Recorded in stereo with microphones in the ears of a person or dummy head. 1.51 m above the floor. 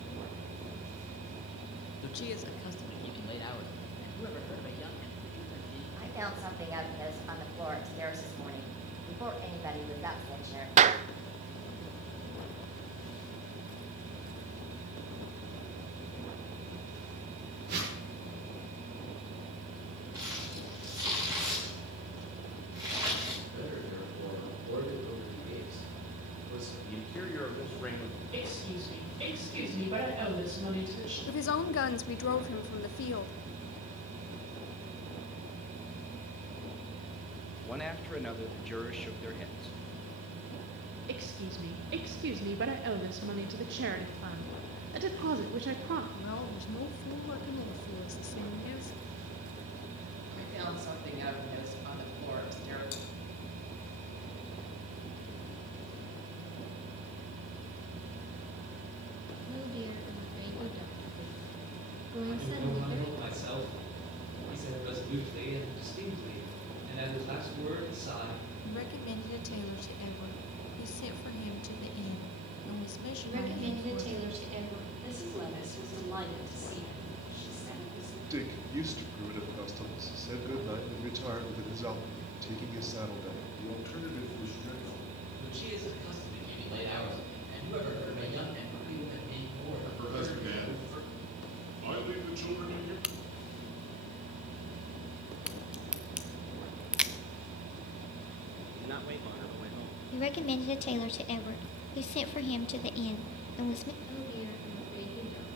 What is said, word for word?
Lucia's accustomed to keeping late hours. And whoever heard of a young man who keeps her key? I found something out of this on the floor upstairs this morning, before anybody was upstairs, Sheriff. Excuse me, excuse me, but I owe this money to the sheriff. With his own guns, we drove him from the field. One after another, the jurors shook their heads. Excuse me, excuse me, but I owe this money to the charity fund. A deposit which I promised. Well, there's no fool working on the floor, as the saying is. I found something out of this on the floor upstairs. I didn't know my own myself. He said resolutely and distinctly, and at his last word he sighed. Recommended a tailor to Edward, who sent for him to the inn, and was specially recommended a tailor to Edward. Missus Levis was delighted to see him. She said it was Dick used to primitive customs, said good night, and retired with his album, taking his saddlebag. The alternative was dreadful. Lucia is accustomed to keeping late hours, and whoever heard of a young man who would have been more of her husband. I leave the children in here. Did not wait long on the way home. He recommended a tailor to Edward, who sent for him to the inn, and was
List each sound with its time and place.
2.0 s a man speaking: 75° left (ahead or behind), 0.9 m; by 5.9 s 10° left (ahead or behind), 4 m
6.0 s a woman speaking: 10° right (ahead or behind), 2.5 m
10.8 s a clap: 40° right (ahead or behind), 0.5 m
17.7 s a whoosh: 60° right (ahead or behind), 6 m
20.1 s crumpling: 15° right (ahead or behind), 8.5 m
23.5 s a man speaking: 80° right, 8 m
26.9 s a man speaking: 15° left (ahead or behind), 1.8 m
28.3 s a woman speaking: 25° right (ahead or behind), 6.5 m
31.3 s a woman speaking: 70° left (ahead or behind), 0.8 m
37.7 s a man speaking: 10° left (ahead or behind), 1.5 m
41.1 s a woman speaking: 65° right (ahead or behind), 1.0 m
46.1 s a woman speaking: 70° left (ahead or behind), 1.4 m
50.3 s a woman speaking: 65° right (ahead or behind), 4.5 m
52.9 s chewing: 75° left (ahead or behind), 4.5 m
59.5 s a woman speaking: 25° right (ahead or behind), 2.5 m
62.2 s a man speaking: 55° right (ahead or behind), 4.5 m
68.6 s a woman speaking: 80° left, 1.5 m
73.2 s a woman speaking: 45° right (ahead or behind), 6 m
75.0 s a woman speaking: 10° right (ahead or behind), 4 m
78.3 s a man speaking: 20° right (ahead or behind), 2 m
83.6 s a man speaking: 25° left (ahead or behind), 3.5 m
85.4 s a man speaking: 55° right (ahead or behind), 9.5 m
90.0 s a man speaking: 70° right (ahead or behind), 4 m
93.0 s a crack: 5° right (ahead or behind), 0.8 m
98.8 s a man speaking: 50° right (ahead or behind), 1.4 m
100.1 s a woman speaking: 35° left (ahead or behind), 1.2 m
104.0 s a woman speaking: 20° left (ahead or behind), 4.5 m